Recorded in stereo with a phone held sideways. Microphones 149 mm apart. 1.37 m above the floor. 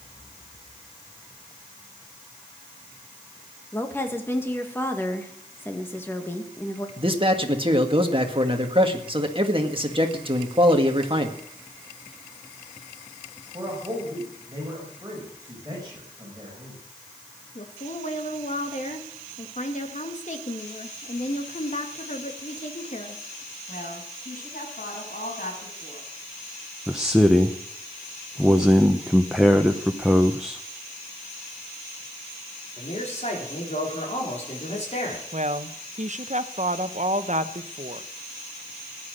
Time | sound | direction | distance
3.7 | a woman speaking | 15° left (ahead or behind) | 2.0 m
7.0 | a man speaking | 35° right (ahead or behind) | 1.7 m
13.5 | a man speaking | 25° right (ahead or behind) | 6 m
17.6 | a woman speaking | 55° left (ahead or behind) | 2 m
23.7 | a woman speaking | 65° left (ahead or behind) | 7.5 m
26.9 | a man speaking | 5° right (ahead or behind) | 0.9 m
32.8 | a man speaking | 45° left (ahead or behind) | 4.5 m
35.3 | a woman speaking | 55° right (ahead or behind) | 0.9 m